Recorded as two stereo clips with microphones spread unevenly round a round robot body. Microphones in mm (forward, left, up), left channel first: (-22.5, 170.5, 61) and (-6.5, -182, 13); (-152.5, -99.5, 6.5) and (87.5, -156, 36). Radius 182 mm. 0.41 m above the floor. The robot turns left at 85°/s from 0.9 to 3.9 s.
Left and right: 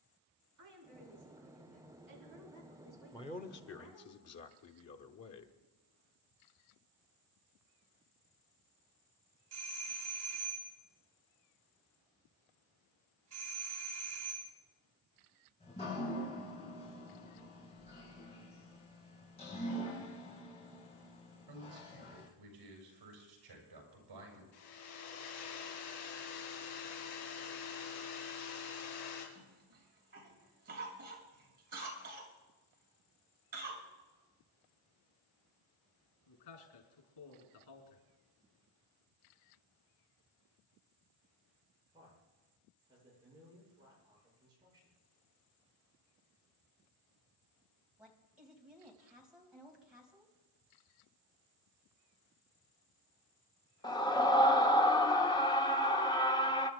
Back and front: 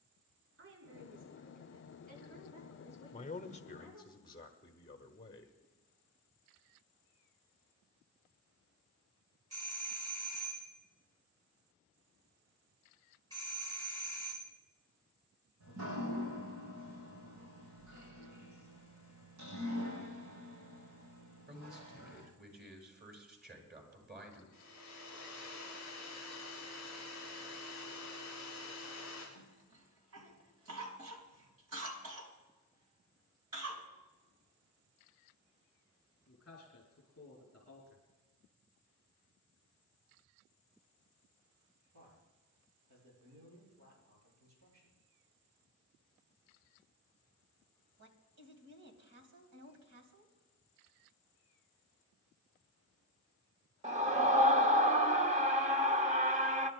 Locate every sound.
0.6 s a woman speaking: 45° right, 5.5 m; by 4.1 s 60° left, 5.5 m
3.1 s a man speaking: straight behind, 1.3 m; by 5.5 s 115° left, 1.3 m
9.5 s a doorbell: 90° right, 2.0 m
15.6 s dripping: 20° left, 8 m
21.5 s a man speaking: 60° right, 7 m
24.5 s a hair dryer: 65° left, 7.5 m
29.4 s a cough: 25° right, 4 m
36.3 s a man speaking: 110° left, 5 m
41.9 s a man speaking: 10° right, 8 m
48.0 s a woman speaking: straight ahead, 2.5 m
53.8 s a scream: 15° left, 0.8 m